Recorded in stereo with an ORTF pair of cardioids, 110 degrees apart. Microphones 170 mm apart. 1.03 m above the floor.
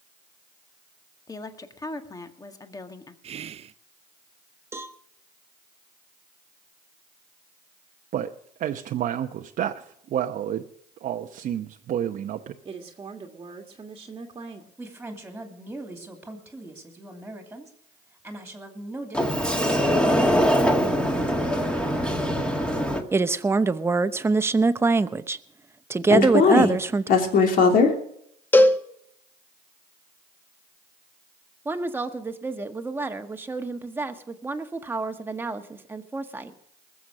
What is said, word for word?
The electric power plant was a building after. But as to my uncle's death, well, it all seems boiling up. It is formed of words from the Chinook language. We French are not nearly so punctilious as you Americans, and I shall have no difficulty. It is formed of words from the Chinook language, together and with why? others from... Ask my father. One result of this visit was a letter which showed him possessed with wonderful powers of analysis and foresight.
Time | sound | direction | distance
1.3 | a woman speaking | 25° left | 1.7 m
3.2 | whispering | 40° right | 0.7 m
4.7 | a cowbell | 15° right | 1.0 m
8.1 | a man speaking | 55° right | 0.9 m
12.7 | a woman speaking | 25° right | 1.7 m
14.8 | a woman speaking | 10° right | 2.5 m
19.1 | a sliding door | 5° left | 2 m
23.1 | a woman speaking | 15° right | 0.8 m
26.1 | a woman speaking | 65° left | 3 m
28.5 | a cowbell | 10° left | 1.1 m
31.6 | a woman speaking | 15° right | 1.5 m